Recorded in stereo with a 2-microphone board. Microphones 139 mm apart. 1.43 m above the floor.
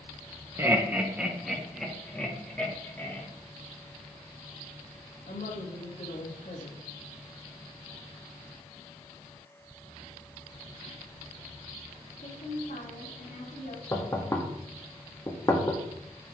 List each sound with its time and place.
0.6 s laughter: 20° right (ahead or behind), 1.3 m; by 3.2 s 15° left (ahead or behind), 2.5 m
5.3 s a woman speaking: 60° left (ahead or behind), 2.5 m
12.2 s a woman speaking: 75° left (ahead or behind), 2.5 m
13.9 s knocking: 20° left (ahead or behind), 1.4 m